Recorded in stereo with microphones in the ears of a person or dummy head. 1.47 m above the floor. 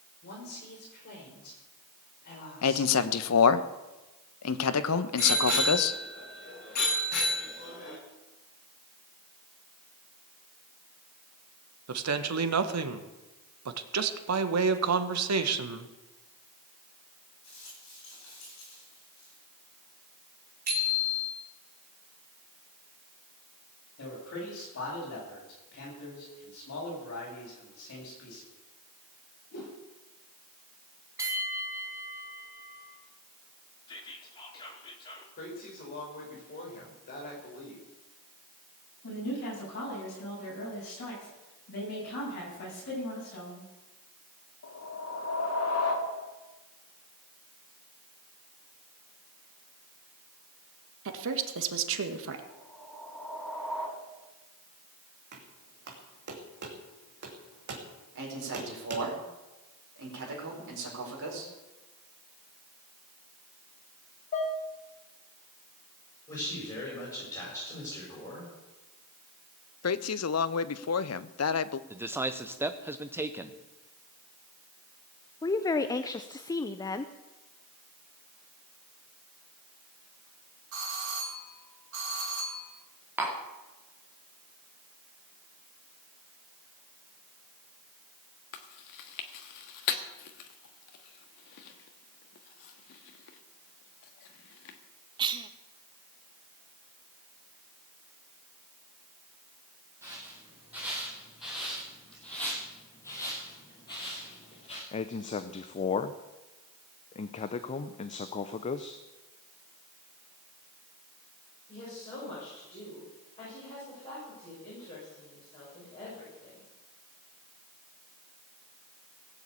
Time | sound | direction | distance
0.2 | a woman speaking | 50° left (ahead or behind) | 5 m
2.6 | a man speaking | 80° left | 1.1 m
5.2 | a bicycle bell | 45° left (ahead or behind) | 7.5 m
11.9 | a man speaking | 85° right | 1.4 m
17.4 | a rattle | 65° left (ahead or behind) | 10 m
20.7 | a bicycle bell | 45° right (ahead or behind) | 3 m
24.0 | a man speaking | 60° left (ahead or behind) | 8 m
29.5 | a whoosh | 50° left (ahead or behind) | 6 m
31.2 | a bell | 15° right (ahead or behind) | 3 m
33.9 | whispering | 25° left (ahead or behind) | 2 m
35.4 | a woman speaking | 45° left (ahead or behind) | 5.5 m
39.0 | a woman speaking | 55° left (ahead or behind) | 8.5 m
44.6 | a whoosh | 80° left | 2 m
51.0 | a woman speaking | 70° right (ahead or behind) | 1.8 m
52.5 | a whoosh | 5° left (ahead or behind) | 1.8 m
55.3 | knocking | 55° right (ahead or behind) | 2.5 m
58.1 | a man speaking | 65° right (ahead or behind) | 4.5 m
64.3 | dishes clattering | 40° left (ahead or behind) | 5 m
66.3 | a man speaking | 25° left (ahead or behind) | 7.5 m
69.8 | a woman speaking | 80° left | 0.7 m
71.9 | a man speaking | 10° right (ahead or behind) | 0.8 m
75.4 | a woman speaking | 20° left (ahead or behind) | 0.5 m
80.7 | a doorbell | 70° right (ahead or behind) | 4.5 m
83.2 | tapping | 10° right (ahead or behind) | 2.5 m
88.5 | chewing | 50° left (ahead or behind) | 1.2 m
95.2 | a cough | 20° right (ahead or behind) | 1.3 m
100.0 | footsteps | 10° right (ahead or behind) | 4 m
104.9 | a man speaking | 35° left (ahead or behind) | 0.6 m
111.7 | a woman speaking | 30° left (ahead or behind) | 7 m